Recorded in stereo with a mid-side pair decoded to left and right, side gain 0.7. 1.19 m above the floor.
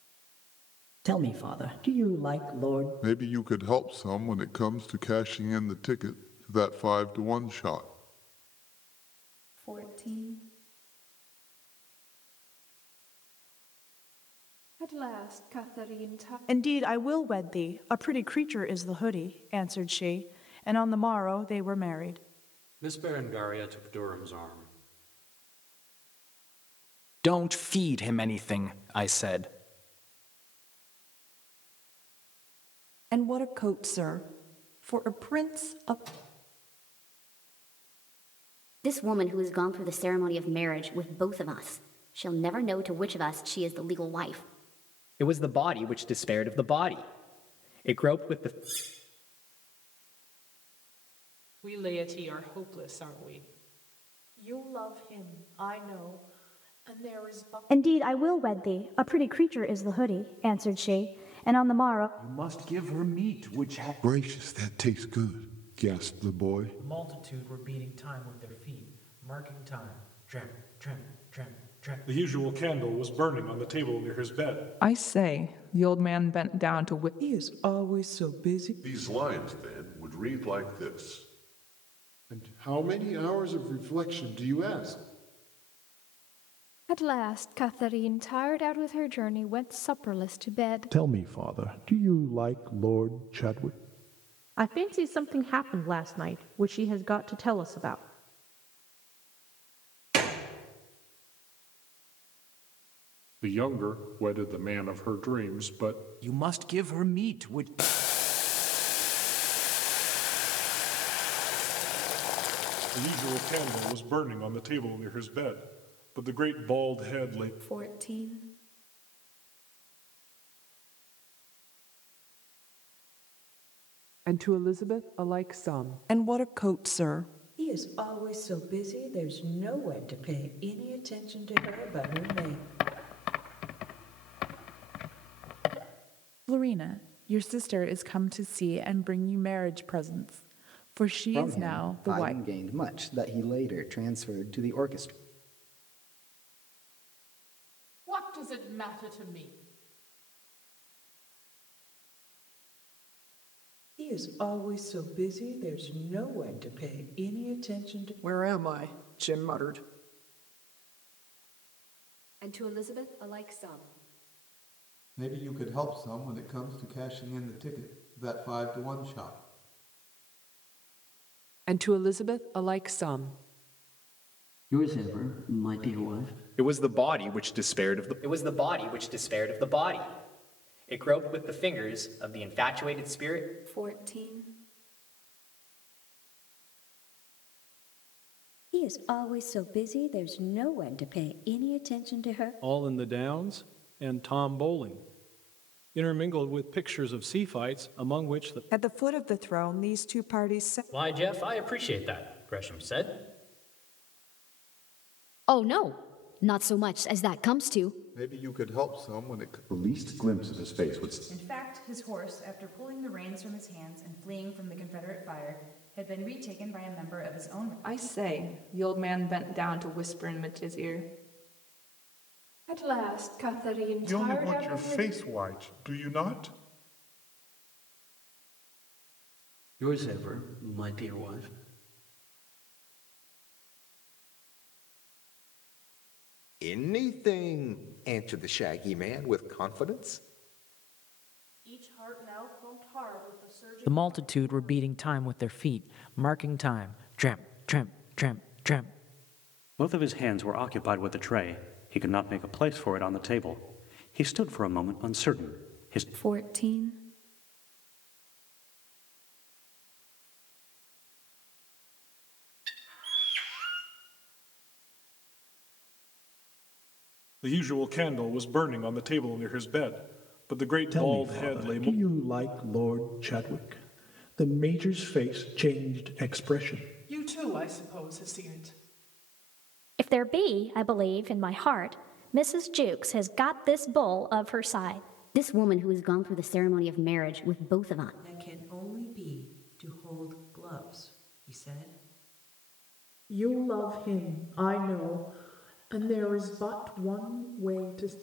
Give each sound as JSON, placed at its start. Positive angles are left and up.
{"t": 1.1, "sound": "a man speaking", "azimuth_deg": -50, "distance_m": 1.7}
{"t": 3.0, "sound": "a man speaking", "azimuth_deg": 30, "distance_m": 0.8}
{"t": 9.6, "sound": "a woman speaking", "azimuth_deg": 0, "distance_m": 4.0}
{"t": 14.8, "sound": "a woman speaking", "azimuth_deg": -40, "distance_m": 3.0}
{"t": 16.5, "sound": "a woman speaking", "azimuth_deg": 15, "distance_m": 0.8}
{"t": 22.8, "sound": "a man speaking", "azimuth_deg": -55, "distance_m": 3.0}
{"t": 27.2, "sound": "a man speaking", "azimuth_deg": 5, "distance_m": 0.7}
{"t": 33.1, "sound": "a woman speaking", "azimuth_deg": -45, "distance_m": 1.6}
{"t": 36.0, "sound": "a microwave", "azimuth_deg": -45, "distance_m": 8.5}
{"t": 38.8, "sound": "a woman speaking", "azimuth_deg": -20, "distance_m": 2.0}
{"t": 45.2, "sound": "a man speaking", "azimuth_deg": 30, "distance_m": 0.8}
{"t": 48.6, "sound": "cutlery clinking", "azimuth_deg": -55, "distance_m": 9.5}
{"t": 51.6, "sound": "a woman speaking", "azimuth_deg": -40, "distance_m": 4.0}
{"t": 54.4, "sound": "a woman speaking", "azimuth_deg": -40, "distance_m": 4.5}
{"t": 57.7, "sound": "a woman speaking", "azimuth_deg": 0, "distance_m": 0.7}
{"t": 62.2, "sound": "a man speaking", "azimuth_deg": -30, "distance_m": 1.7}
{"t": 64.0, "sound": "a man speaking", "azimuth_deg": -55, "distance_m": 1.2}
{"t": 66.8, "sound": "a man speaking", "azimuth_deg": -20, "distance_m": 8.5}
{"t": 72.1, "sound": "a man speaking", "azimuth_deg": -40, "distance_m": 3.5}
{"t": 74.8, "sound": "a woman speaking", "azimuth_deg": 30, "distance_m": 0.8}
{"t": 77.2, "sound": "a woman speaking", "azimuth_deg": -60, "distance_m": 1.4}
{"t": 78.8, "sound": "a man speaking", "azimuth_deg": -40, "distance_m": 6.0}
{"t": 82.3, "sound": "a man speaking", "azimuth_deg": -45, "distance_m": 3.0}
{"t": 86.9, "sound": "a woman speaking", "azimuth_deg": 60, "distance_m": 0.7}
{"t": 90.9, "sound": "a man speaking", "azimuth_deg": -40, "distance_m": 0.6}
{"t": 94.6, "sound": "a woman speaking", "azimuth_deg": -30, "distance_m": 0.7}
{"t": 100.1, "sound": "a gunshot", "azimuth_deg": -55, "distance_m": 3.0}
{"t": 103.4, "sound": "a man speaking", "azimuth_deg": -45, "distance_m": 2.0}
{"t": 106.2, "sound": "a man speaking", "azimuth_deg": -55, "distance_m": 0.9}
{"t": 107.8, "sound": "boiling", "azimuth_deg": 65, "distance_m": 0.5}
{"t": 112.9, "sound": "a man speaking", "azimuth_deg": -55, "distance_m": 2.0}
{"t": 117.6, "sound": "a woman speaking", "azimuth_deg": -25, "distance_m": 4.5}
{"t": 124.3, "sound": "a woman speaking", "azimuth_deg": -55, "distance_m": 0.5}
{"t": 126.1, "sound": "a woman speaking", "azimuth_deg": 0, "distance_m": 0.6}
{"t": 127.6, "sound": "a woman speaking", "azimuth_deg": -40, "distance_m": 4.5}
{"t": 131.6, "sound": "typing on a keyboard", "azimuth_deg": 50, "distance_m": 1.4}
{"t": 136.5, "sound": "a woman speaking", "azimuth_deg": -45, "distance_m": 0.7}
{"t": 141.3, "sound": "a man speaking", "azimuth_deg": -40, "distance_m": 1.9}
{"t": 148.1, "sound": "a woman speaking", "azimuth_deg": -40, "distance_m": 7.5}
{"t": 154.0, "sound": "a woman speaking", "azimuth_deg": -35, "distance_m": 6.0}
{"t": 158.2, "sound": "a woman speaking", "azimuth_deg": -55, "distance_m": 1.2}
{"t": 162.4, "sound": "a woman speaking", "azimuth_deg": -70, "distance_m": 3.0}
{"t": 165.2, "sound": "a man speaking", "azimuth_deg": -5, "distance_m": 8.5}
{"t": 171.7, "sound": "a woman speaking", "azimuth_deg": -25, "distance_m": 0.8}
{"t": 174.7, "sound": "a man speaking", "azimuth_deg": 15, "distance_m": 2.5}
{"t": 176.6, "sound": "a man speaking", "azimuth_deg": 0, "distance_m": 1.5}
{"t": 178.2, "sound": "a man speaking", "azimuth_deg": -15, "distance_m": 3.5}
{"t": 183.7, "sound": "a woman speaking", "azimuth_deg": -35, "distance_m": 4.5}
{"t": 188.7, "sound": "a woman speaking", "azimuth_deg": 70, "distance_m": 1.1}
{"t": 192.6, "sound": "a man speaking", "azimuth_deg": -40, "distance_m": 0.9}
{"t": 198.7, "sound": "a woman speaking", "azimuth_deg": 70, "distance_m": 0.8}
{"t": 200.9, "sound": "a man speaking", "azimuth_deg": 5, "distance_m": 3.0}
{"t": 205.5, "sound": "a woman speaking", "azimuth_deg": 60, "distance_m": 0.8}
{"t": 208.2, "sound": "a man speaking", "azimuth_deg": 30, "distance_m": 1.5}
{"t": 209.7, "sound": "a man speaking", "azimuth_deg": -25, "distance_m": 3.0}
{"t": 211.3, "sound": "a woman speaking", "azimuth_deg": -35, "distance_m": 6.5}
{"t": 217.8, "sound": "a woman speaking", "azimuth_deg": -25, "distance_m": 3.0}
{"t": 222.7, "sound": "a woman speaking", "azimuth_deg": -60, "distance_m": 5.0}
{"t": 224.0, "sound": "a man speaking", "azimuth_deg": 10, "distance_m": 2.5}
{"t": 229.8, "sound": "a man speaking", "azimuth_deg": -45, "distance_m": 4.5}
{"t": 236.6, "sound": "a man speaking", "azimuth_deg": 65, "distance_m": 1.2}
{"t": 241.7, "sound": "a woman speaking", "azimuth_deg": -65, "distance_m": 9.0}
{"t": 243.9, "sound": "a man speaking", "azimuth_deg": 35, "distance_m": 0.5}
{"t": 249.8, "sound": "a man speaking", "azimuth_deg": 50, "distance_m": 1.1}
{"t": 256.1, "sound": "a woman speaking", "azimuth_deg": -40, "distance_m": 1.9}
{"t": 262.7, "sound": "a bird", "azimuth_deg": -60, "distance_m": 3.0}
{"t": 267.4, "sound": "a man speaking", "azimuth_deg": 0, "distance_m": 1.9}
{"t": 270.9, "sound": "a man speaking", "azimuth_deg": -10, "distance_m": 2.0}
{"t": 277.1, "sound": "a woman speaking", "azimuth_deg": -25, "distance_m": 8.0}
{"t": 280.0, "sound": "a woman speaking", "azimuth_deg": -50, "distance_m": 1.0}
{"t": 285.4, "sound": "a woman speaking", "azimuth_deg": 60, "distance_m": 0.8}
{"t": 288.2, "sound": "a woman speaking", "azimuth_deg": -5, "distance_m": 7.5}
{"t": 293.3, "sound": "a woman speaking", "azimuth_deg": 10, "distance_m": 3.5}